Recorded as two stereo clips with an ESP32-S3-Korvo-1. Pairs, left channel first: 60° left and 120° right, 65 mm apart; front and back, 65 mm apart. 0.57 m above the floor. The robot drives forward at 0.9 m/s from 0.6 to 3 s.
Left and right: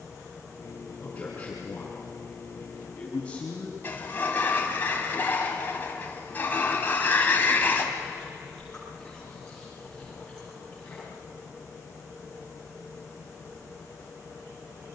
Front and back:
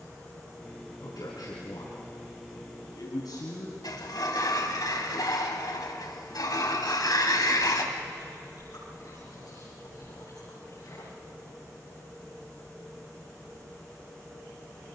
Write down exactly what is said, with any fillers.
Objection one. It would seem...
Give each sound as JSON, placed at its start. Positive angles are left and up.
{"t": 1.0, "sound": "a man speaking", "azimuth_deg": -5, "distance_m": 6.5}
{"t": 3.8, "sound": "a sliding door", "azimuth_deg": 0, "distance_m": 2.5}
{"t": 7.9, "sound": "chewing", "azimuth_deg": -15, "distance_m": 10.0}